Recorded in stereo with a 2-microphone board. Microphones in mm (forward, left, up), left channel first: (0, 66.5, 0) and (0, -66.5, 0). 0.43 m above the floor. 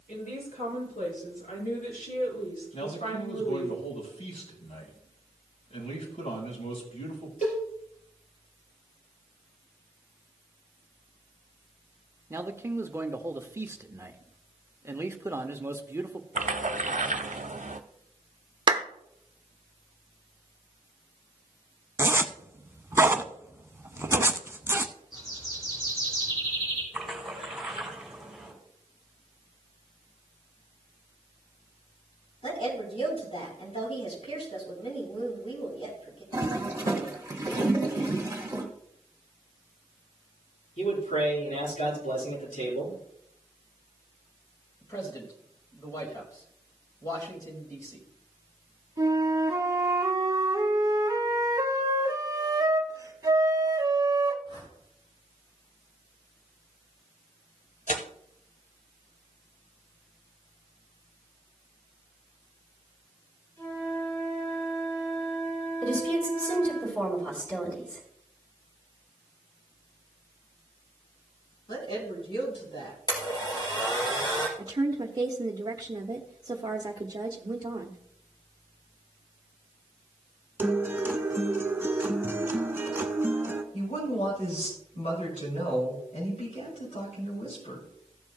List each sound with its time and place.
0.1 s a woman speaking: 80° left, 6.5 m; by 3.7 s 50° left (ahead or behind), 4.5 m
2.7 s a man speaking: 55° left (ahead or behind), 3.5 m
7.4 s a cowbell: 60° left (ahead or behind), 3.5 m
12.3 s a man speaking: 20° right (ahead or behind), 0.8 m
16.4 s a splash: 65° right (ahead or behind), 0.6 m
18.7 s a clap: 35° right (ahead or behind), 0.8 m
22.0 s a zipper: 20° right (ahead or behind), 0.5 m
25.1 s a bird: 30° left (ahead or behind), 4 m
26.9 s a splash: 5° right (ahead or behind), 2 m
32.4 s a woman speaking: 45° left (ahead or behind), 4 m
36.3 s a toilet flushing: 20° right (ahead or behind), 1.7 m
40.8 s a man speaking: 65° left (ahead or behind), 5 m
44.8 s a man speaking: 25° left (ahead or behind), 2.5 m
49.0 s a flute: 25° right (ahead or behind), 0.8 m
54.5 s a whoosh: 40° left (ahead or behind), 4 m
57.9 s tearing paper: 65° left (ahead or behind), 1.0 m
63.6 s a flute: 15° left (ahead or behind), 4 m
65.8 s a woman speaking: 10° left (ahead or behind), 4 m
71.7 s a woman speaking: 40° left (ahead or behind), 4.5 m
73.1 s a blender: 30° left (ahead or behind), 3 m
74.6 s a woman speaking: 30° right (ahead or behind), 0.9 m
80.6 s a guitar: 15° right (ahead or behind), 0.9 m
83.7 s a woman speaking: 55° left (ahead or behind), 5 m